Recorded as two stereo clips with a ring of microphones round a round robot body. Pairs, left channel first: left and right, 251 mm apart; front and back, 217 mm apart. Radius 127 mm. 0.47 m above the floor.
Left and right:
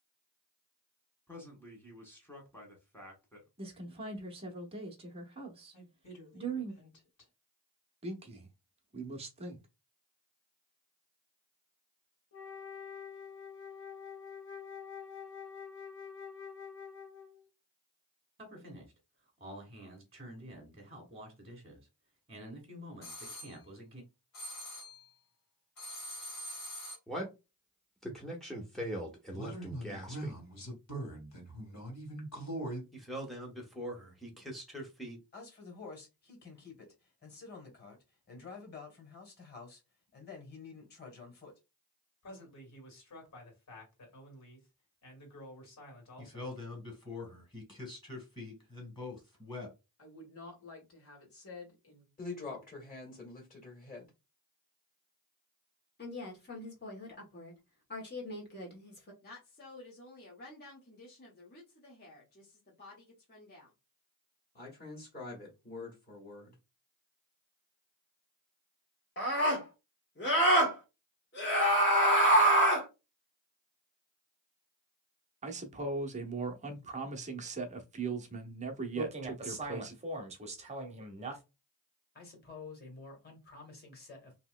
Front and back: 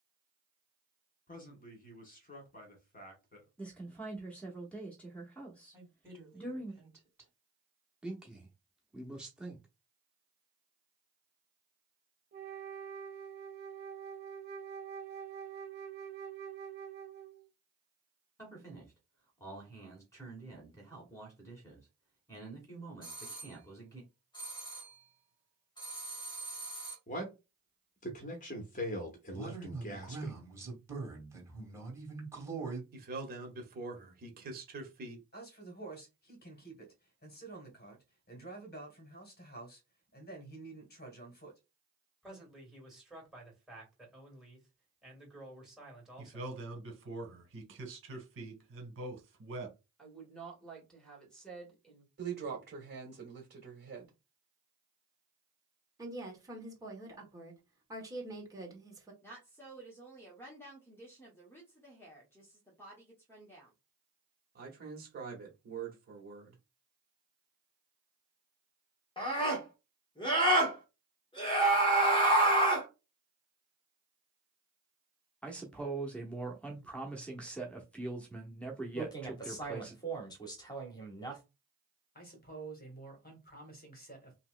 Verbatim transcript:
Presently he was struck by the fact that this confined her several days to her house. I bitterly During... repented. Binky, we must think. Supper finished. All hands turned in to help wash the dishes, and in a few moments the camp was again... What? The connection failed and left him gasping. Was a bird than whom not even glory... He fell down before her. He kissed her feet. As for the horse, he can keep it, and sit on the cart, and drive about from house to house, and then he needn't trudge on foot. Presently he was struck by the fact that Owen Leith and the girl were silent also. He fell down before her. He kissed her feet, and both wept. I would not like to have it said in... Billy dropped her hands and lifted her head. And yet, from his boyhood upward, Archie had made good his foot. Not so, it is only a rundown condition of the roots of the hair, just as the body gets run down. I transcribe it word for word. Ah! Ah! Ah! I suppose a more unpromising set of fieldsmen never yet Looking took at the their silent place. Forms was telling him nothing. I suppose a more unpromising set of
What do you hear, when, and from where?
1.3 s a man speaking: 15° left, 1.5 m
3.6 s a woman speaking: 75° right, 0.8 m
5.7 s a woman speaking: 105° left, 2.5 m
8.0 s a man speaking: 100° right, 0.8 m
12.3 s a flute: 135° left, 0.9 m
18.4 s a man speaking: 60° right, 1.5 m
23.0 s a doorbell: 70° left, 2 m
27.1 s a man speaking: straight ahead, 0.8 m
29.3 s a man speaking: 105° left, 2.5 m
32.9 s a man speaking: straight behind, 1.1 m
35.3 s a man speaking: 40° left, 1.9 m
42.2 s a man speaking: 95° left, 2.5 m
46.2 s a man speaking: 160° left, 2.0 m
50.0 s a woman speaking: 85° left, 2 m
52.2 s a woman speaking: 145° left, 1.8 m
56.0 s a woman speaking: 115° left, 1.7 m
59.2 s a woman speaking: 75° left, 1.1 m
64.5 s a man speaking: 140° left, 1.6 m
69.2 s a scream: 60° left, 1.4 m
75.4 s a man speaking: 80° right, 0.7 m
78.9 s a man speaking: 55° right, 1.0 m
82.2 s a man speaking: 40° left, 1.8 m